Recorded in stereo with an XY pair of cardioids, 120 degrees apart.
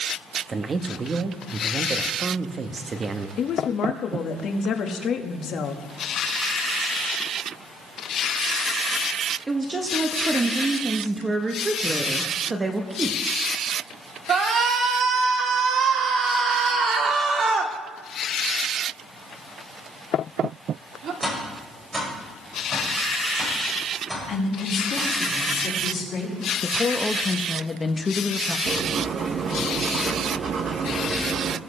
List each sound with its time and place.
0.5 s a man speaking: 30° right, 1.1 m
3.4 s a woman speaking: 55° left, 1.6 m
9.5 s a woman speaking: 25° right, 1.0 m
14.3 s a shout: 55° right, 2 m
21.2 s tapping: 30° right, 4.5 m
24.3 s a woman speaking: 35° left, 6.5 m
26.6 s a woman speaking: 30° left, 0.9 m
28.7 s writing: 45° right, 0.7 m